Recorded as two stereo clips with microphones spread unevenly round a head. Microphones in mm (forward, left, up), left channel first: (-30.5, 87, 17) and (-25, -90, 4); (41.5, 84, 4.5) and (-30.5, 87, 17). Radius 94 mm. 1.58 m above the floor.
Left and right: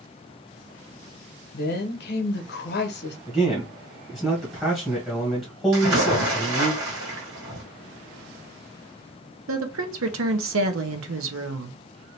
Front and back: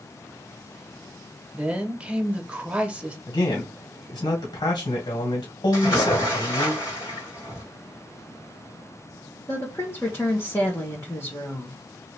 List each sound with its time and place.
1.5 s a woman speaking: 110° left, 0.9 m
3.3 s a man speaking: 5° left, 1.5 m
5.7 s a splash: 60° right, 1.9 m
9.5 s a woman speaking: 80° right, 0.8 m